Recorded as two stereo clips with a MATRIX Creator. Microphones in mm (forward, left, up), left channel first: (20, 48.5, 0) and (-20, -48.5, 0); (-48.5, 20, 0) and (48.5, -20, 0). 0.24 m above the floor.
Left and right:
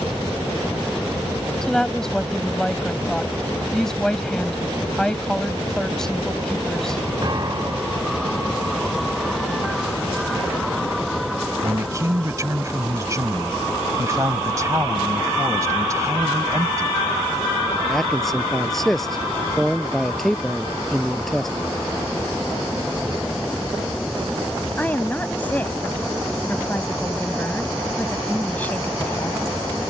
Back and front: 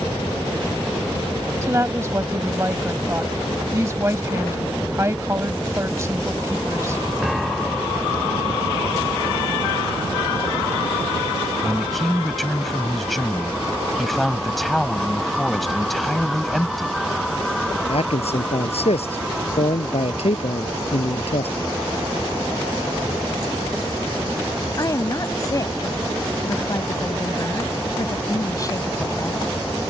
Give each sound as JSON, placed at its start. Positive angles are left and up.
{"t": 1.6, "sound": "a woman speaking", "azimuth_deg": -10}
{"t": 7.2, "sound": "a piano", "azimuth_deg": -115}
{"t": 11.6, "sound": "a man speaking", "azimuth_deg": -115}
{"t": 17.9, "sound": "a man speaking", "azimuth_deg": 155}
{"t": 24.8, "sound": "a woman speaking", "azimuth_deg": 130}